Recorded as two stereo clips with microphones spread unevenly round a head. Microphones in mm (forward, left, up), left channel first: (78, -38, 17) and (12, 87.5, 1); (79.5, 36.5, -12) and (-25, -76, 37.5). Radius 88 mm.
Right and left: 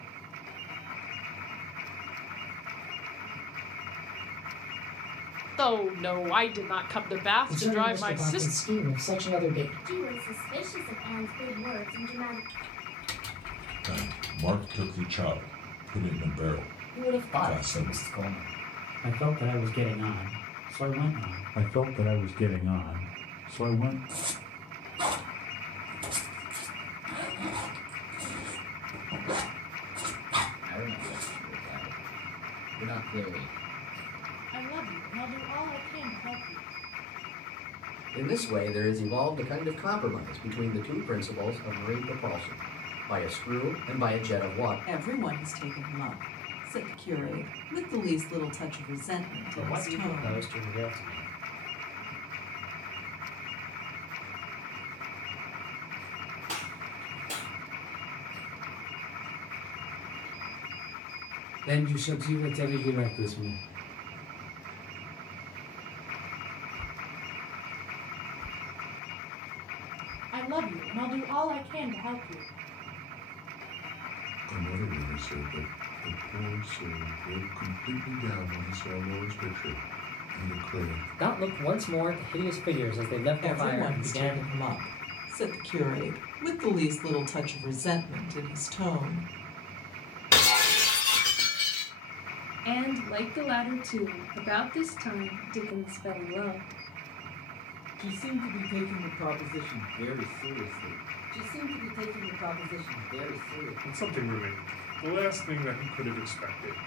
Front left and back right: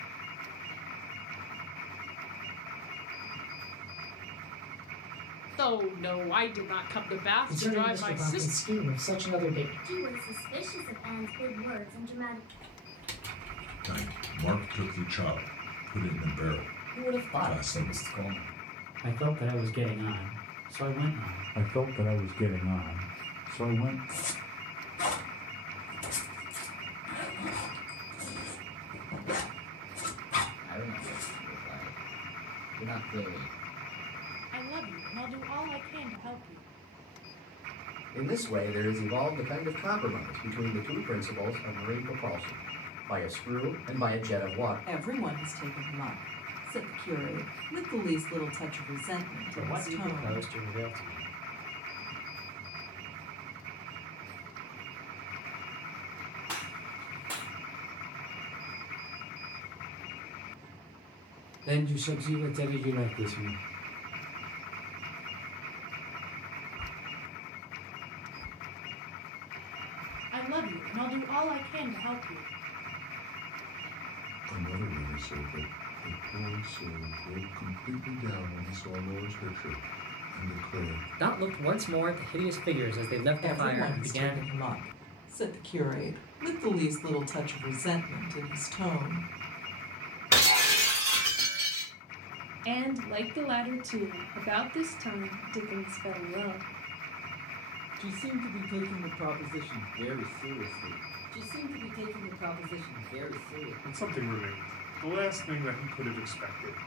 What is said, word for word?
Oh no, I did not come to Bath to drive my sister. Scheme of such another date. You were suspicious of Anne's good words and dramatic. Then Mark took the child, put it in a barrel. Who would have thought? Said Missus Coleman. I felt that I was getting on, so I went on. I felt that I was getting on, so I went. I don't know what you replied. You're not Chloe. I love you, and I'll do all I can to help you. In this way, there has evolved a kind of compromise between the two principles of marine propulsion, by a screw and by a jet of water. Everyone has taken him up, said the curate, with the least little touch of resentment in his tone. What do you propose to reveal to me? Then you shall do whatever you like with me. I love you, and I'll do all I can to help you. I'm wondering, sir, but the poor soul broke completely down when he saw Laura's picture and declared. Dot looked once more at the hideous figures as they left the fire and began to come up, said the curate, with the least little touch of resentment in his tone. And, like the latter two, about this time, Dickens fell in love. She seemed to be taking the proposition very seriously. She seemed to be taking the proposition very seriously. And something remained. The last thing that he could have expected.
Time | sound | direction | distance
5.6 | a woman speaking | 25° left | 0.6 m
7.5 | a man speaking | 175° left | 1.2 m
9.8 | a woman speaking | straight behind | 1.4 m
12.5 | typing on a keyboard | 60° right | 1.3 m
13.9 | a man speaking | 70° left | 0.8 m
16.9 | a man speaking | straight ahead | 1.3 m
19.0 | a man speaking | 175° left | 1.1 m
21.6 | a man speaking | 35° right | 0.5 m
24.1 | a zipper | 85° left | 0.7 m
30.6 | a man speaking | 115° left | 1.3 m
34.5 | a woman speaking | 105° right | 0.6 m
38.1 | a man speaking | 60° right | 1.6 m
44.9 | a woman speaking | 30° right | 1.4 m
49.6 | a man speaking | 70° right | 1.0 m
56.5 | a gunshot | 165° left | 1.5 m
61.7 | a man speaking | 85° right | 0.9 m
66.8 | a whoosh | 170° right | 1.4 m
70.3 | a woman speaking | 175° right | 0.8 m
74.5 | a man speaking | 25° right | 1.4 m
81.2 | a man speaking | 125° right | 0.6 m
83.4 | a woman speaking | 15° right | 1.2 m
90.3 | breaking glass | 115° right | 1.3 m
92.7 | a woman speaking | 95° right | 0.7 m
98.0 | a man speaking | 90° right | 0.6 m
101.3 | a man speaking | 170° right | 0.9 m
103.8 | a man speaking | 45° right | 1.5 m